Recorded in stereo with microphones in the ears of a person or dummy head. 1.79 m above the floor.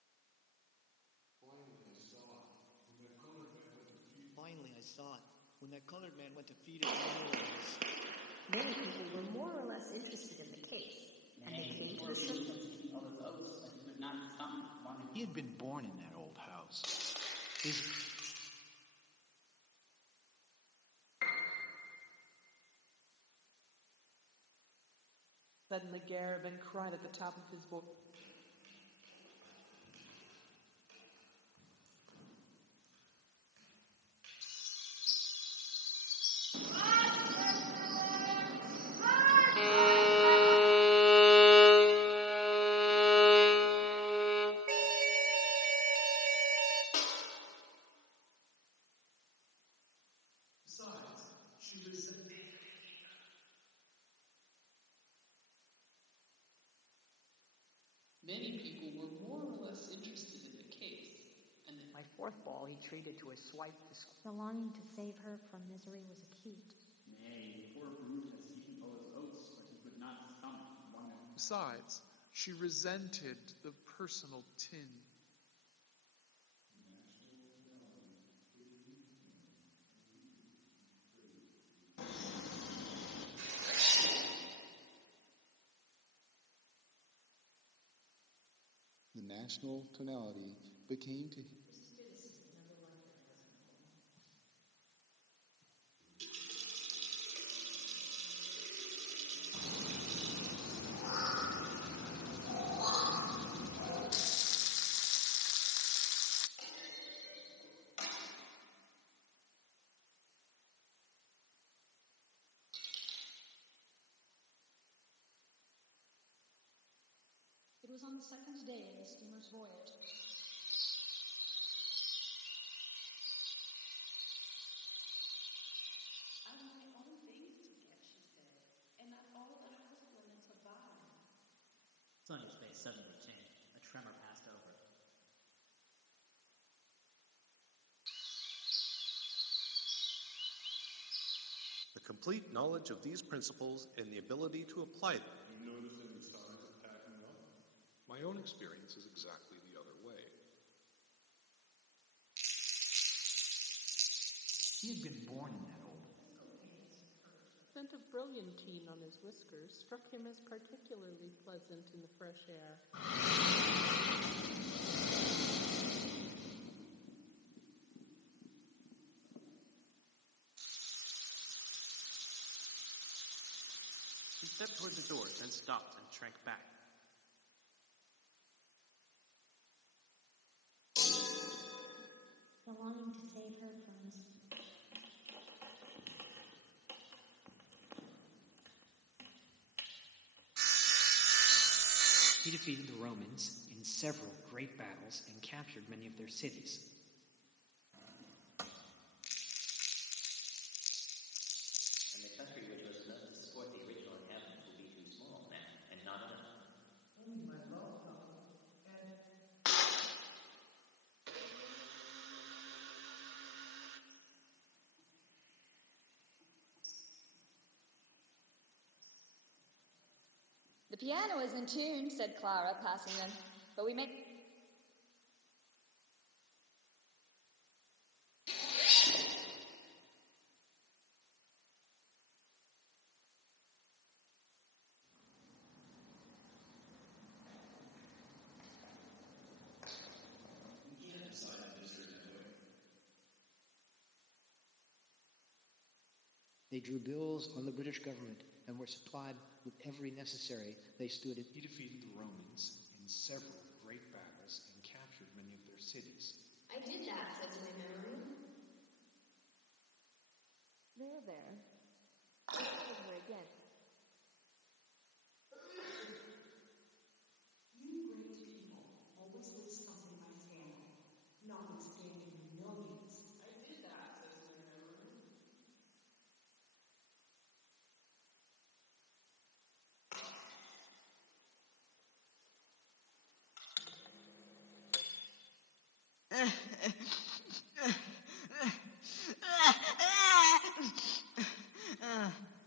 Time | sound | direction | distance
1.4 | a man speaking | 30° right (ahead or behind) | 4.5 m
4.4 | a man speaking | 40° left (ahead or behind) | 1.2 m
6.8 | a gunshot | 40° right (ahead or behind) | 2 m
8.5 | a woman speaking | 10° right (ahead or behind) | 2.5 m
11.3 | a man speaking | 10° left (ahead or behind) | 9.5 m
15.1 | a man speaking | centre (ahead or behind) | 1.3 m
16.8 | crushing | centre (ahead or behind) | 7.5 m
21.2 | a piano | 55° left (ahead or behind) | 4 m
25.7 | a woman speaking | 25° right (ahead or behind) | 1.1 m
27.9 | a squeak | 75° right (ahead or behind) | 7 m
34.4 | a bird | 70° left (ahead or behind) | 1.6 m
36.5 | a shout | 40° right (ahead or behind) | 1.1 m
39.6 | a violin | centre (ahead or behind) | 1.2 m
44.7 | an alarm | 40° right (ahead or behind) | 0.9 m
46.9 | a snare drum | 40° left (ahead or behind) | 2.5 m
50.6 | a woman speaking | 75° left (ahead or behind) | 9 m
52.2 | whispering | 40° right (ahead or behind) | 6.5 m
58.2 | a woman speaking | 25° right (ahead or behind) | 4 m
61.9 | a man speaking | 25° left (ahead or behind) | 1.0 m
64.2 | a woman speaking | 5° left (ahead or behind) | 0.8 m
67.0 | a man speaking | 70° left (ahead or behind) | 2.5 m
71.4 | a woman speaking | 60° left (ahead or behind) | 0.6 m
76.7 | a man speaking | 55° right (ahead or behind) | 9 m
82.0 | laughter | 60° left (ahead or behind) | 3 m
83.4 | a zipper | 65° right (ahead or behind) | 5 m
89.1 | a man speaking | 20° right (ahead or behind) | 1.0 m
91.6 | a woman speaking | 65° left (ahead or behind) | 7 m
94.2 | a pop | 5° left (ahead or behind) | 8.5 m
96.0 | a running tap | 40° right (ahead or behind) | 3.5 m
99.5 | laughter | 60° left (ahead or behind) | 9 m
104.1 | frying | 65° left (ahead or behind) | 0.5 m
106.6 | a clunk | 40° left (ahead or behind) | 7.5 m
112.7 | a dropped coin | 25° right (ahead or behind) | 4 m
117.8 | a woman speaking | 25° right (ahead or behind) | 2.5 m
120.0 | a bird | 15° left (ahead or behind) | 5 m
126.5 | a woman speaking | 40° left (ahead or behind) | 4 m
132.3 | a man speaking | 70° right (ahead or behind) | 1.4 m
138.1 | a bird | centre (ahead or behind) | 0.6 m
141.9 | a man speaking | 75° right (ahead or behind) | 0.8 m
145.3 | a man speaking | 40° right (ahead or behind) | 3 m
148.1 | a man speaking | 55° left (ahead or behind) | 1.4 m
152.4 | crumpling | 40° right (ahead or behind) | 5.5 m
154.8 | a man speaking | 5° right (ahead or behind) | 1.6 m
156.2 | a woman speaking | 75° right (ahead or behind) | 8 m
157.8 | a woman speaking | 20° left (ahead or behind) | 1.1 m
162.9 | breathing | 65° left (ahead or behind) | 3 m
166.7 | tapping | 65° left (ahead or behind) | 2 m
170.6 | frying | 50° right (ahead or behind) | 5.5 m
174.4 | a man speaking | 65° right (ahead or behind) | 0.9 m
180.9 | a chime | 25° left (ahead or behind) | 2.5 m
182.7 | a woman speaking | 30° right (ahead or behind) | 3 m
184.3 | a squeak | 10° right (ahead or behind) | 2.5 m
190.6 | sawing | 50° right (ahead or behind) | 1.0 m
192.4 | a man speaking | centre (ahead or behind) | 1.2 m
197.9 | a drawer | 15° right (ahead or behind) | 1.8 m
199.2 | crumpling | 60° left (ahead or behind) | 2.5 m
202.1 | a man speaking | 45° left (ahead or behind) | 4 m
207.2 | a woman speaking | 80° left | 9.5 m
209.7 | a gunshot | 60° left (ahead or behind) | 1.2 m
211.3 | a blender | 60° right (ahead or behind) | 1.2 m
214.1 | a bird | 10° right (ahead or behind) | 4 m
220.9 | a woman speaking | 25° right (ahead or behind) | 0.9 m
223.1 | tearing paper | 70° right (ahead or behind) | 3 m
228.5 | a zipper | 35° left (ahead or behind) | 3.5 m
235.0 | footsteps | 15° right (ahead or behind) | 9 m
240.8 | a man speaking | 50° right (ahead or behind) | 6 m
246.7 | a man speaking | centre (ahead or behind) | 0.7 m
251.5 | a man speaking | 30° left (ahead or behind) | 2 m
256.7 | a woman speaking | 45° left (ahead or behind) | 7.5 m
261.0 | a woman speaking | 40° right (ahead or behind) | 0.7 m
262.5 | dripping | 80° right | 4.5 m
265.5 | a sneeze | centre (ahead or behind) | 6 m
267.7 | a woman speaking | 60° left (ahead or behind) | 8 m
273.4 | a woman speaking | 40° left (ahead or behind) | 7 m
280.1 | a crack | 50° left (ahead or behind) | 5 m
283.8 | a microwave | 15° left (ahead or behind) | 1.2 m
286.3 | crying | 70° left (ahead or behind) | 0.6 m